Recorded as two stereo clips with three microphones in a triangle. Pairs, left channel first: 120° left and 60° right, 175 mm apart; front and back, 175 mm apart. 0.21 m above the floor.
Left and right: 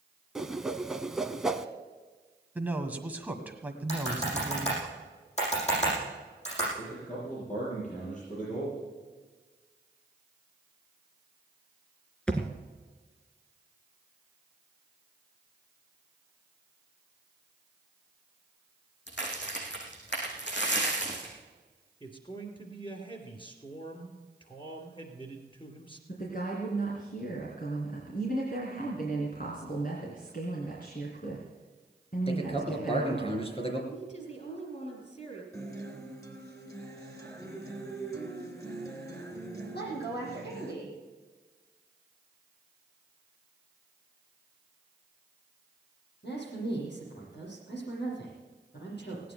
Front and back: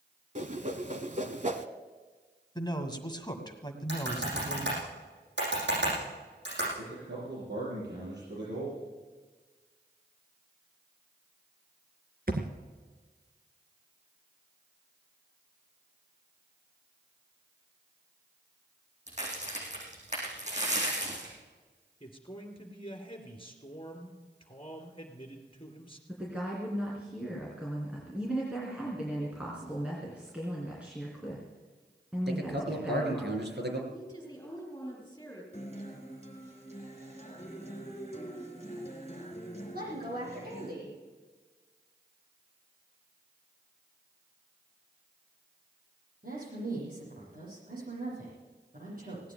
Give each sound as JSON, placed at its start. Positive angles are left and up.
{"t": 0.3, "sound": "a whoosh", "azimuth_deg": -145, "distance_m": 0.8}
{"t": 2.5, "sound": "a man speaking", "azimuth_deg": 10, "distance_m": 1.5}
{"t": 3.9, "sound": "typing on a keyboard", "azimuth_deg": 175, "distance_m": 9.0}
{"t": 6.8, "sound": "a man speaking", "azimuth_deg": 165, "distance_m": 6.5}
{"t": 12.3, "sound": "a thud", "azimuth_deg": -155, "distance_m": 1.7}
{"t": 19.1, "sound": "a crack", "azimuth_deg": 130, "distance_m": 6.5}
{"t": 22.0, "sound": "a man speaking", "azimuth_deg": 60, "distance_m": 3.0}
{"t": 26.1, "sound": "a woman speaking", "azimuth_deg": 95, "distance_m": 3.0}
{"t": 32.3, "sound": "a man speaking", "azimuth_deg": 175, "distance_m": 3.0}
{"t": 33.9, "sound": "a woman speaking", "azimuth_deg": 70, "distance_m": 5.5}
{"t": 35.5, "sound": "a guitar", "azimuth_deg": 50, "distance_m": 2.5}
{"t": 39.7, "sound": "a woman speaking", "azimuth_deg": 145, "distance_m": 7.5}
{"t": 46.2, "sound": "a woman speaking", "azimuth_deg": 140, "distance_m": 9.5}